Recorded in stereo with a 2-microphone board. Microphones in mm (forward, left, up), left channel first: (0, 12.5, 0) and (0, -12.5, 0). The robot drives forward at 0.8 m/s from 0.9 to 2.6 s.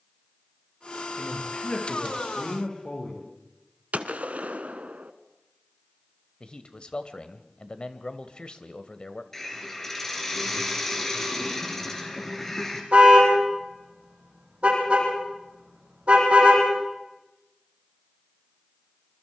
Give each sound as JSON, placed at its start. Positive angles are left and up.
{"t": 1.2, "sound": "a man speaking", "side_deg": 40, "distance_m": 5.5}
{"t": 3.9, "sound": "a gunshot", "side_deg": -75, "distance_m": 1.1}
{"t": 6.4, "sound": "a man speaking", "side_deg": 40, "distance_m": 1.5}
{"t": 9.3, "sound": "a hiss", "side_deg": 15, "distance_m": 4.0}
{"t": 12.9, "sound": "a car horn", "side_deg": -50, "distance_m": 7.5}